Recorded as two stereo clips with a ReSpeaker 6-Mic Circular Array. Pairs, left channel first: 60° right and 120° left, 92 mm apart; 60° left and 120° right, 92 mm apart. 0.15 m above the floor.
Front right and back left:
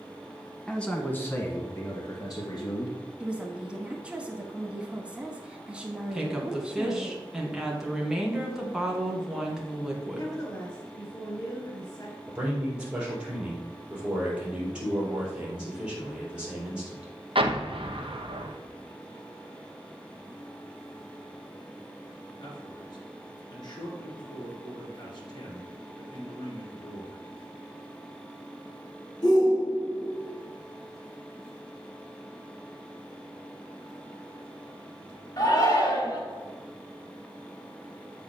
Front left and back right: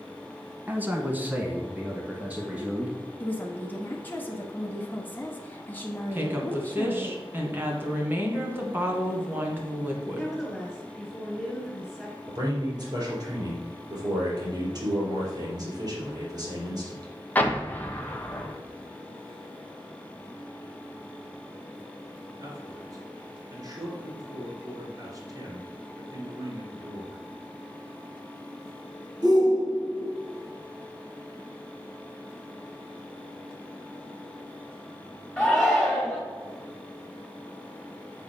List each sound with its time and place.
0.7 s a man speaking: 120° right, 1.0 m; by 2.9 s 45° right, 1.6 m
3.2 s a woman speaking: 60° left, 1.1 m
6.1 s a woman speaking: 160° right, 1.7 m
10.1 s a woman speaking: 20° right, 2 m
12.3 s a man speaking: 160° right, 3.5 m
17.4 s an explosion: 130° left, 1.0 m
22.4 s a man speaking: 85° right, 3 m
29.2 s a shout: 90° right, 2.5 m
35.4 s a shout: 25° right, 2 m